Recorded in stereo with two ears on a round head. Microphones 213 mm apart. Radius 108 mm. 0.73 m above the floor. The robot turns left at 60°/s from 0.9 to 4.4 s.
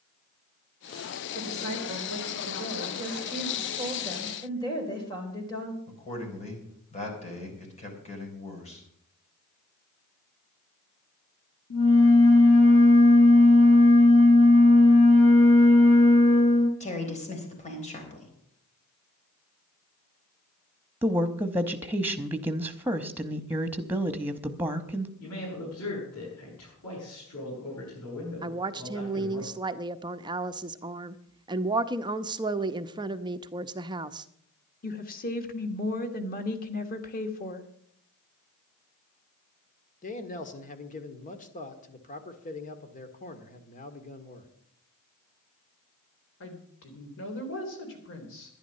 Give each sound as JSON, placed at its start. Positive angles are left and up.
{"t": 1.3, "sound": "a woman speaking", "azimuth_deg": -15, "distance_m": 3.5}
{"t": 5.9, "sound": "a man speaking", "side_deg": 30, "distance_m": 4.5}
{"t": 11.7, "sound": "a flute", "side_deg": 85, "distance_m": 4.0}
{"t": 16.8, "sound": "a woman speaking", "side_deg": 30, "distance_m": 4.0}
{"t": 21.0, "sound": "a woman speaking", "side_deg": -10, "distance_m": 0.7}
{"t": 25.2, "sound": "a man speaking", "side_deg": 75, "distance_m": 7.5}
{"t": 28.4, "sound": "a woman speaking", "side_deg": -20, "distance_m": 0.6}
{"t": 34.8, "sound": "a woman speaking", "side_deg": 35, "distance_m": 1.5}
{"t": 40.0, "sound": "a man speaking", "side_deg": 35, "distance_m": 1.6}
{"t": 46.4, "sound": "a woman speaking", "side_deg": 60, "distance_m": 3.5}